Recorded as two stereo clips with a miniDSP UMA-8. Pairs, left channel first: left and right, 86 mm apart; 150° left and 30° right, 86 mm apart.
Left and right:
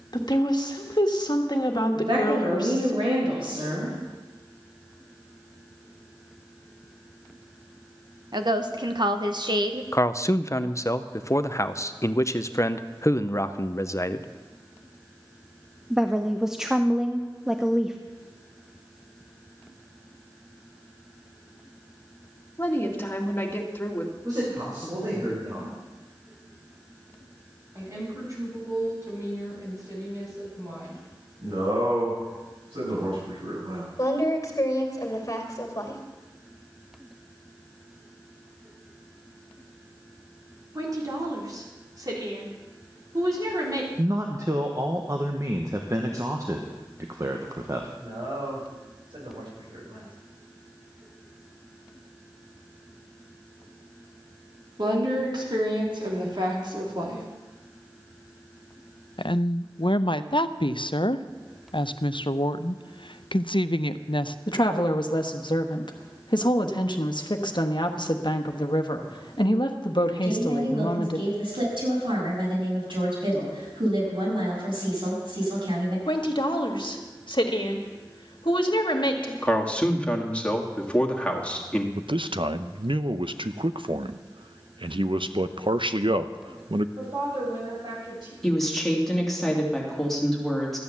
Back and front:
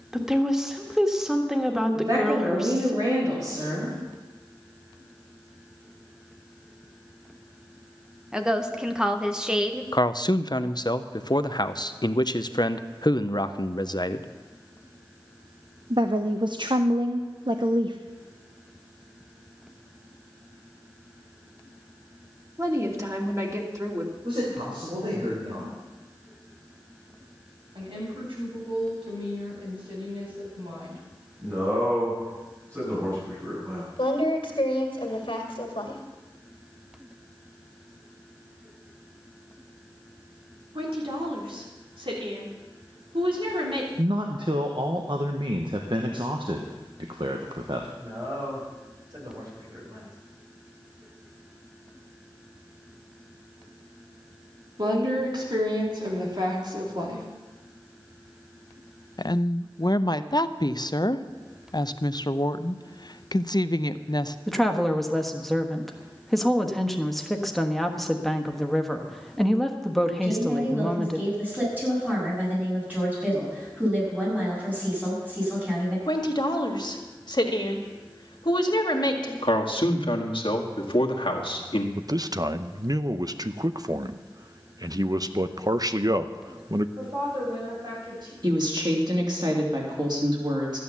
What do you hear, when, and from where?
0.1 s a woman speaking: 55° left, 1.5 m
1.9 s a woman speaking: 75° right, 3 m
8.3 s a woman speaking: 110° right, 1.1 m
9.9 s a man speaking: 135° left, 0.6 m
15.9 s a woman speaking: 5° right, 0.6 m
22.6 s a woman speaking: 25° left, 2 m
24.2 s a man speaking: 45° right, 4 m
27.8 s a woman speaking: 40° right, 7 m
31.4 s a man speaking: 85° right, 8.5 m
34.0 s a woman speaking: 140° left, 2.5 m
40.8 s a woman speaking: 45° right, 3.5 m
44.0 s a man speaking: 45° right, 1.0 m
48.0 s a man speaking: 75° right, 6 m
54.8 s a woman speaking: 60° right, 3.5 m
59.2 s a woman speaking: 110° left, 0.5 m
64.5 s a woman speaking: 60° left, 1.2 m
70.2 s a woman speaking: 100° right, 6.5 m
76.1 s a woman speaking: 115° left, 1.8 m
79.4 s a man speaking: 165° left, 1.7 m
82.0 s a man speaking: 75° right, 0.7 m
87.0 s a woman speaking: 65° right, 7 m
88.4 s a woman speaking: 5° left, 3 m